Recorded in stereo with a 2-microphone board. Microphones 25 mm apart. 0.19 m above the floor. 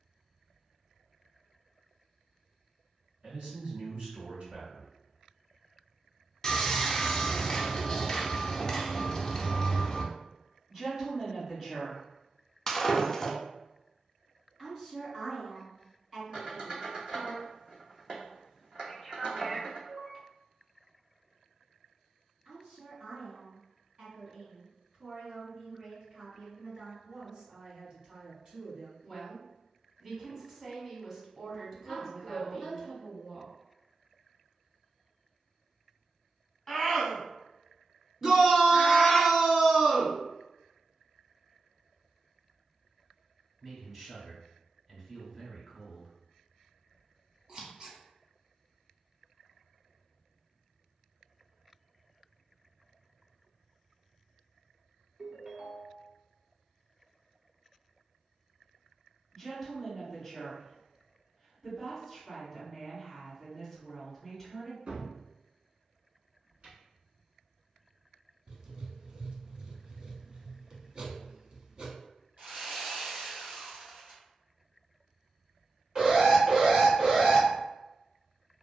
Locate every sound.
3.2 s a man speaking: 50° right (ahead or behind), 1.9 m
6.4 s sawing: 20° left (ahead or behind), 0.6 m
10.7 s a woman speaking: 25° right (ahead or behind), 1.3 m
12.7 s breaking glass: 15° left (ahead or behind), 0.5 m
14.6 s a woman speaking: 20° right (ahead or behind), 1.7 m
16.3 s a squeak: 40° right (ahead or behind), 0.8 m
18.8 s a man speaking: 10° right (ahead or behind), 1.8 m
22.4 s a woman speaking: 40° right (ahead or behind), 1.7 m
27.1 s a woman speaking: 35° right (ahead or behind), 1.2 m
29.0 s a woman speaking: 15° right (ahead or behind), 1.1 m
31.9 s a woman speaking: 15° right (ahead or behind), 1.7 m
36.7 s a scream: 20° left (ahead or behind), 1.1 m
38.2 s a shout: 30° right (ahead or behind), 1.7 m
43.6 s a man speaking: 15° right (ahead or behind), 1.0 m
47.5 s scissors: 35° right (ahead or behind), 0.8 m
55.2 s a ringtone: 40° right (ahead or behind), 0.6 m
59.3 s a woman speaking: 15° right (ahead or behind), 1.9 m
64.9 s a cupboard door: 55° right (ahead or behind), 1.0 m
68.5 s writing: 40° right (ahead or behind), 0.5 m
72.4 s sawing: 60° right (ahead or behind), 1.8 m
76.0 s an alarm: 35° right (ahead or behind), 2.0 m